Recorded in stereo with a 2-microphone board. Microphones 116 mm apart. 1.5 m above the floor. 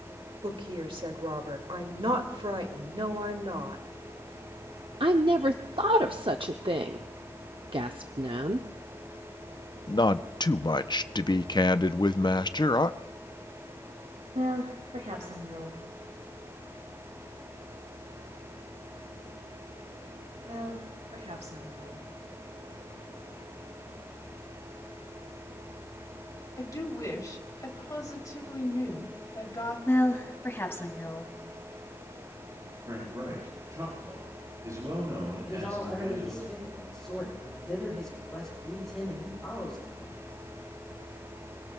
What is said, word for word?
"Look here," said Robert, "I'm not frightened. No, I'm not." "I never thought of such a thing," gasped Nan. "Not too much, to be candid with Master. I... Well, perhaps I will. Well, perhaps I will. I do wish I positively knew that God... Well, perhaps I will. Frank Wright, Choctaw, is well known as... There's all kinds of sort of dinner his request leads him and he follows it.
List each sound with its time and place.
0.4 s a woman speaking: 50° right (ahead or behind), 2 m
5.0 s a woman speaking: 50° right (ahead or behind), 0.6 m
9.9 s a man speaking: 40° left (ahead or behind), 0.5 m
14.3 s a woman speaking: 80° right, 2 m
20.5 s a woman speaking: 75° right (ahead or behind), 3.5 m
26.6 s a woman speaking: 30° left (ahead or behind), 3 m
29.9 s a woman speaking: 20° left (ahead or behind), 2.5 m
32.9 s a man speaking: 30° right (ahead or behind), 7.5 m
35.4 s a man speaking: centre (ahead or behind), 9.5 m